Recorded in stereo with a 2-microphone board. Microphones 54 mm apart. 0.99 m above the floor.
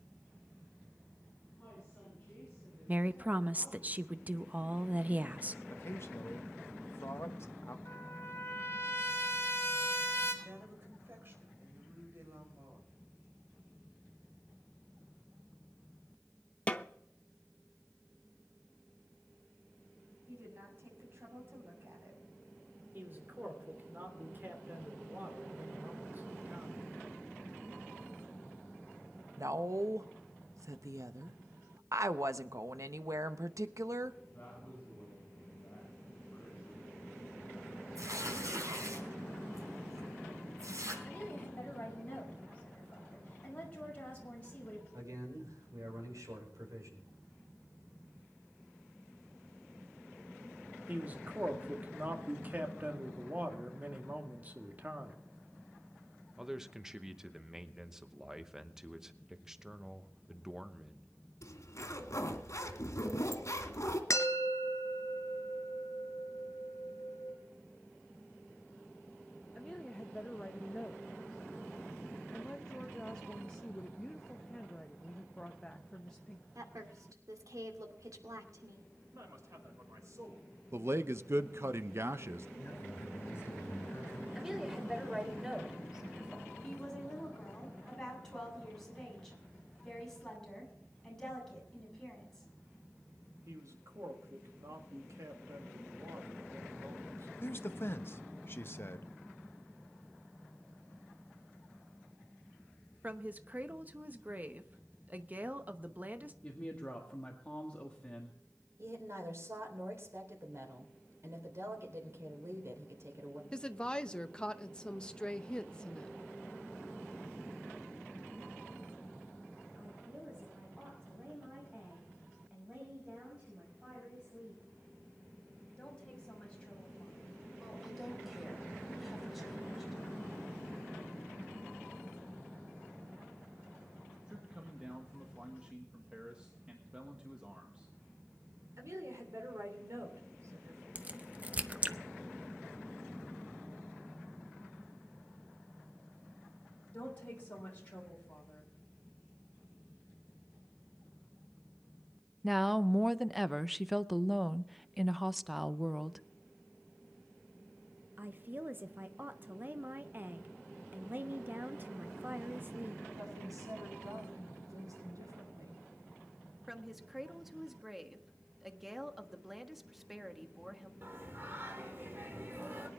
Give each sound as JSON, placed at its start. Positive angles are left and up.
{"t": 1.6, "sound": "a woman speaking", "side_deg": 30, "distance_m": 8.5}
{"t": 2.9, "sound": "a woman speaking", "side_deg": -30, "distance_m": 0.6}
{"t": 5.7, "sound": "a man speaking", "side_deg": 50, "distance_m": 1.0}
{"t": 7.8, "sound": "a trumpet", "side_deg": 45, "distance_m": 4.0}
{"t": 10.4, "sound": "a woman speaking", "side_deg": -40, "distance_m": 4.5}
{"t": 16.7, "sound": "a snare drum", "side_deg": 25, "distance_m": 0.6}
{"t": 20.3, "sound": "a woman speaking", "side_deg": -45, "distance_m": 7.5}
{"t": 22.9, "sound": "a man speaking", "side_deg": -40, "distance_m": 2.5}
{"t": 29.4, "sound": "a woman speaking", "side_deg": -70, "distance_m": 0.8}
{"t": 34.3, "sound": "a man speaking", "side_deg": 35, "distance_m": 8.5}
{"t": 38.0, "sound": "tearing paper", "side_deg": -75, "distance_m": 4.5}
{"t": 41.0, "sound": "a woman speaking", "side_deg": 25, "distance_m": 5.5}
{"t": 44.9, "sound": "a man speaking", "side_deg": -80, "distance_m": 4.5}
{"t": 50.9, "sound": "a man speaking", "side_deg": -30, "distance_m": 1.5}
{"t": 56.4, "sound": "a man speaking", "side_deg": -10, "distance_m": 0.9}
{"t": 61.4, "sound": "a zipper", "side_deg": 65, "distance_m": 2.0}
{"t": 64.1, "sound": "a bell", "side_deg": 70, "distance_m": 2.5}
{"t": 69.5, "sound": "a woman speaking", "side_deg": 10, "distance_m": 0.7}
{"t": 76.5, "sound": "a woman speaking", "side_deg": -85, "distance_m": 2.5}
{"t": 79.1, "sound": "a man speaking", "side_deg": -70, "distance_m": 4.0}
{"t": 80.7, "sound": "a man speaking", "side_deg": -55, "distance_m": 0.7}
{"t": 82.6, "sound": "a man speaking", "side_deg": 50, "distance_m": 5.5}
{"t": 84.3, "sound": "a woman speaking", "side_deg": -10, "distance_m": 3.5}
{"t": 86.6, "sound": "a woman speaking", "side_deg": 10, "distance_m": 6.5}
{"t": 93.5, "sound": "a man speaking", "side_deg": -70, "distance_m": 2.0}
{"t": 97.4, "sound": "a man speaking", "side_deg": 45, "distance_m": 0.8}
{"t": 103.0, "sound": "a woman speaking", "side_deg": -30, "distance_m": 0.8}
{"t": 106.4, "sound": "a man speaking", "side_deg": 25, "distance_m": 1.6}
{"t": 108.8, "sound": "a woman speaking", "side_deg": -55, "distance_m": 3.5}
{"t": 113.5, "sound": "a woman speaking", "side_deg": 15, "distance_m": 0.7}
{"t": 119.8, "sound": "a woman speaking", "side_deg": -20, "distance_m": 6.0}
{"t": 125.8, "sound": "a woman speaking", "side_deg": 20, "distance_m": 5.0}
{"t": 127.6, "sound": "a woman speaking", "side_deg": 0, "distance_m": 5.0}
{"t": 134.3, "sound": "a man speaking", "side_deg": -20, "distance_m": 1.5}
{"t": 138.8, "sound": "a woman speaking", "side_deg": -65, "distance_m": 3.0}
{"t": 140.9, "sound": "a crack", "side_deg": -30, "distance_m": 0.6}
{"t": 146.9, "sound": "a woman speaking", "side_deg": 30, "distance_m": 4.0}
{"t": 152.4, "sound": "a woman speaking", "side_deg": -5, "distance_m": 0.5}
{"t": 158.2, "sound": "a woman speaking", "side_deg": -40, "distance_m": 0.5}
{"t": 163.1, "sound": "a woman speaking", "side_deg": -85, "distance_m": 7.5}
{"t": 166.7, "sound": "a woman speaking", "side_deg": -5, "distance_m": 1.3}
{"t": 171.0, "sound": "singing", "side_deg": -40, "distance_m": 1.8}